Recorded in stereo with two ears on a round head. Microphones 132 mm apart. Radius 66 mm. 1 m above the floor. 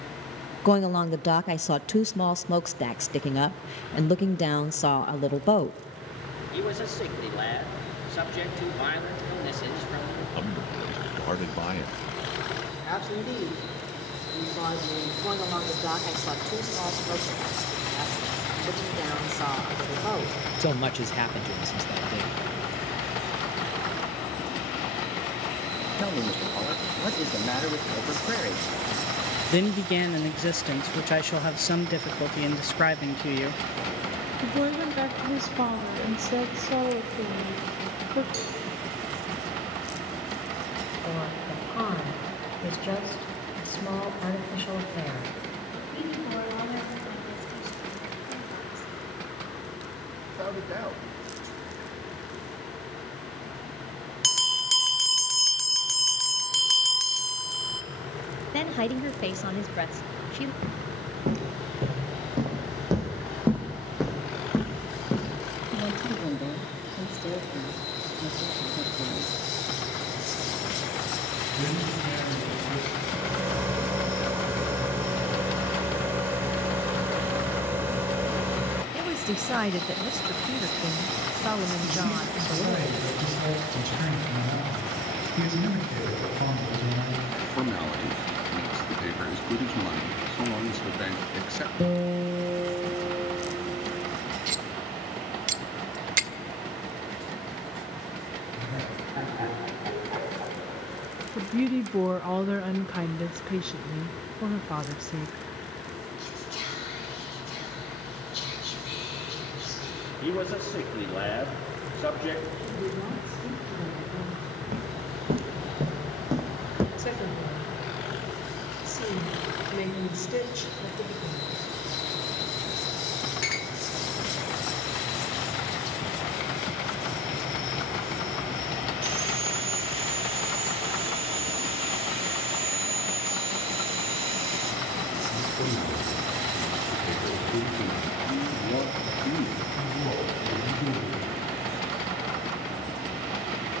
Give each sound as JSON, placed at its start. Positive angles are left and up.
{"t": 0.7, "sound": "a woman speaking", "side_deg": 50, "distance_m": 0.5}
{"t": 6.5, "sound": "a man speaking", "side_deg": 75, "distance_m": 3.0}
{"t": 10.3, "sound": "a man speaking", "side_deg": 50, "distance_m": 1.1}
{"t": 12.7, "sound": "a man speaking", "side_deg": 25, "distance_m": 3.5}
{"t": 15.2, "sound": "a woman speaking", "side_deg": -5, "distance_m": 2.5}
{"t": 20.6, "sound": "a man speaking", "side_deg": 50, "distance_m": 0.7}
{"t": 26.0, "sound": "a man speaking", "side_deg": 15, "distance_m": 2.0}
{"t": 29.5, "sound": "a man speaking", "side_deg": 70, "distance_m": 0.5}
{"t": 34.4, "sound": "a woman speaking", "side_deg": -50, "distance_m": 1.8}
{"t": 38.3, "sound": "a cowbell", "side_deg": -85, "distance_m": 6.0}
{"t": 41.0, "sound": "a woman speaking", "side_deg": 10, "distance_m": 3.5}
{"t": 45.8, "sound": "a woman speaking", "side_deg": 50, "distance_m": 7.0}
{"t": 50.3, "sound": "a man speaking", "side_deg": -20, "distance_m": 2.0}
{"t": 54.2, "sound": "a bell", "side_deg": 0, "distance_m": 1.8}
{"t": 58.5, "sound": "a woman speaking", "side_deg": 50, "distance_m": 1.2}
{"t": 60.6, "sound": "footsteps", "side_deg": -55, "distance_m": 4.0}
{"t": 65.7, "sound": "a woman speaking", "side_deg": 15, "distance_m": 1.7}
{"t": 71.6, "sound": "a man speaking", "side_deg": 10, "distance_m": 7.0}
{"t": 73.0, "sound": "a rattle", "side_deg": -15, "distance_m": 0.9}
{"t": 78.9, "sound": "a woman speaking", "side_deg": -5, "distance_m": 0.7}
{"t": 81.8, "sound": "a man speaking", "side_deg": -70, "distance_m": 5.0}
{"t": 87.3, "sound": "a man speaking", "side_deg": 5, "distance_m": 1.3}
{"t": 91.8, "sound": "a guitar", "side_deg": -25, "distance_m": 0.8}
{"t": 94.5, "sound": "cutlery clinking", "side_deg": -60, "distance_m": 0.6}
{"t": 98.5, "sound": "laughter", "side_deg": -30, "distance_m": 8.0}
{"t": 101.3, "sound": "a woman speaking", "side_deg": -5, "distance_m": 0.6}
{"t": 106.2, "sound": "whispering", "side_deg": 45, "distance_m": 4.5}
{"t": 110.2, "sound": "a man speaking", "side_deg": 15, "distance_m": 2.5}
{"t": 112.6, "sound": "a woman speaking", "side_deg": -15, "distance_m": 3.5}
{"t": 114.7, "sound": "footsteps", "side_deg": -50, "distance_m": 3.0}
{"t": 117.0, "sound": "a woman speaking", "side_deg": 55, "distance_m": 4.5}
{"t": 123.4, "sound": "a clink", "side_deg": 70, "distance_m": 1.3}
{"t": 129.0, "sound": "sawing", "side_deg": -40, "distance_m": 1.3}
{"t": 135.3, "sound": "a man speaking", "side_deg": 65, "distance_m": 3.5}
{"t": 138.3, "sound": "a man speaking", "side_deg": 65, "distance_m": 2.5}
{"t": 139.8, "sound": "a man speaking", "side_deg": 45, "distance_m": 9.0}